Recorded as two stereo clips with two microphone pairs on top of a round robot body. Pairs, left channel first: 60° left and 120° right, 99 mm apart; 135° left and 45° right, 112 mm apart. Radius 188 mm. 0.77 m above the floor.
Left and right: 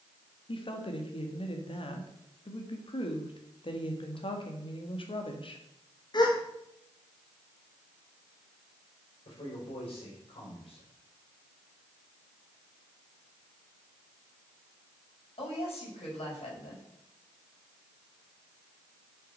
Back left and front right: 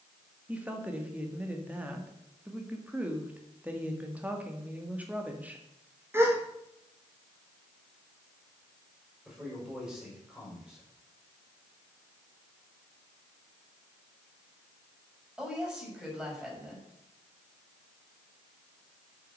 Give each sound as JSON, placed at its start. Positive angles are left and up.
{"t": 0.5, "sound": "a woman speaking", "azimuth_deg": 30, "distance_m": 1.9}
{"t": 6.1, "sound": "a gasp", "azimuth_deg": 20, "distance_m": 2.0}
{"t": 9.2, "sound": "a man speaking", "azimuth_deg": 35, "distance_m": 5.0}
{"t": 15.4, "sound": "a woman speaking", "azimuth_deg": 35, "distance_m": 5.5}